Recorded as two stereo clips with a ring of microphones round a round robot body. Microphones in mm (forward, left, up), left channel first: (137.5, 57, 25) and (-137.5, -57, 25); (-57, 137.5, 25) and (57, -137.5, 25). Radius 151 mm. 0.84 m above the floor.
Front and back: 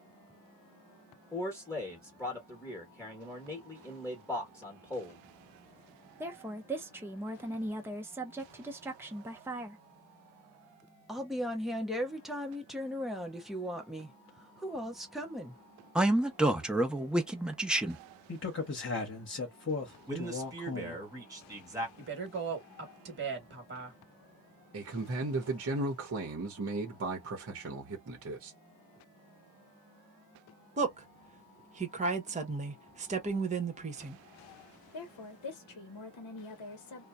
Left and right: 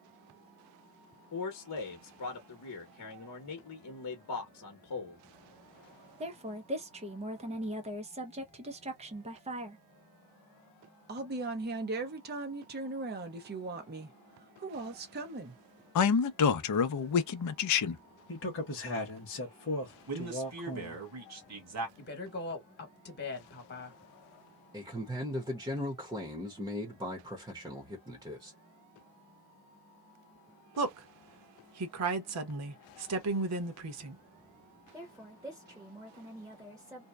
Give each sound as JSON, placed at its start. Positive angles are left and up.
{"t": 1.3, "sound": "a man speaking", "azimuth_deg": 100, "distance_m": 0.9}
{"t": 6.2, "sound": "a woman speaking", "azimuth_deg": -90, "distance_m": 0.6}
{"t": 11.1, "sound": "a woman speaking", "azimuth_deg": -70, "distance_m": 0.8}
{"t": 15.9, "sound": "a man speaking", "azimuth_deg": 115, "distance_m": 0.6}
{"t": 18.3, "sound": "a man speaking", "azimuth_deg": 70, "distance_m": 0.9}
{"t": 20.1, "sound": "a man speaking", "azimuth_deg": -80, "distance_m": 1.8}
{"t": 22.0, "sound": "a woman speaking", "azimuth_deg": 160, "distance_m": 1.2}
{"t": 24.7, "sound": "a man speaking", "azimuth_deg": -140, "distance_m": 0.8}
{"t": 30.8, "sound": "a woman speaking", "azimuth_deg": -95, "distance_m": 0.9}
{"t": 34.9, "sound": "a woman speaking", "azimuth_deg": 10, "distance_m": 0.8}